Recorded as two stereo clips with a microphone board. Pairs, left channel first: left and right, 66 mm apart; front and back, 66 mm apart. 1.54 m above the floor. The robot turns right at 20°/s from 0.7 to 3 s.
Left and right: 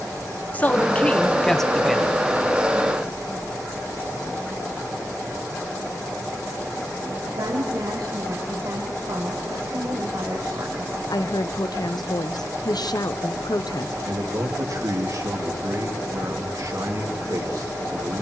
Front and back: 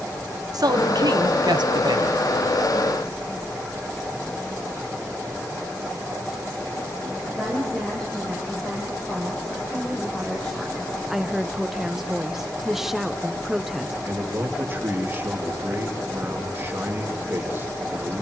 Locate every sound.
0.5 s a man speaking: 155° left, 1.7 m; by 2.1 s 175° right, 1.7 m
7.3 s a woman speaking: 75° right, 6 m
11.1 s a woman speaking: 95° left, 0.9 m
14.1 s a man speaking: 120° right, 3.5 m